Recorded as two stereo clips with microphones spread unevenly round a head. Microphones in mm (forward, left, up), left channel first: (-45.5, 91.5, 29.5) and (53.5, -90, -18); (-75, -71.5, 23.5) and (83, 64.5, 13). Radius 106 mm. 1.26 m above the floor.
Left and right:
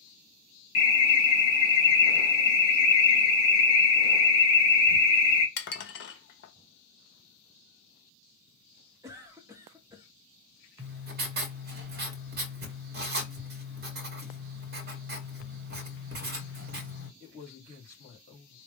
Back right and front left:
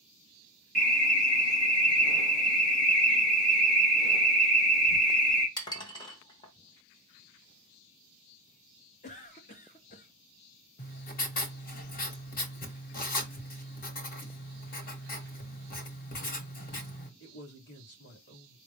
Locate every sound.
0.8 s an alarm: 170° left, 3.5 m
5.6 s dishes clattering: 150° left, 0.9 m
9.0 s a cough: 105° right, 0.7 m
10.8 s writing: 90° right, 1.0 m
17.2 s a man speaking: straight behind, 2.5 m